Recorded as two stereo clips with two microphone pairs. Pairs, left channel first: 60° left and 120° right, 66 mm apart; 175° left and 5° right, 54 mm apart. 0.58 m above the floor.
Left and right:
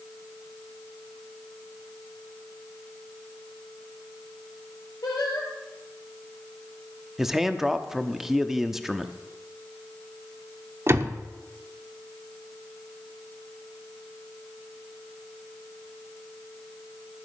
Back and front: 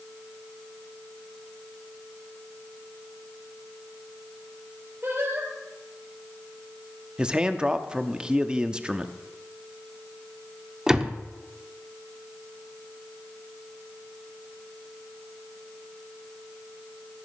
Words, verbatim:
His hand dropped from the key of the instrument.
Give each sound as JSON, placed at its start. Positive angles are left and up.
{"t": 5.0, "sound": "singing", "azimuth_deg": 45, "distance_m": 4.0}
{"t": 7.2, "sound": "a man speaking", "azimuth_deg": -40, "distance_m": 0.8}
{"t": 10.9, "sound": "a door slam", "azimuth_deg": -75, "distance_m": 0.9}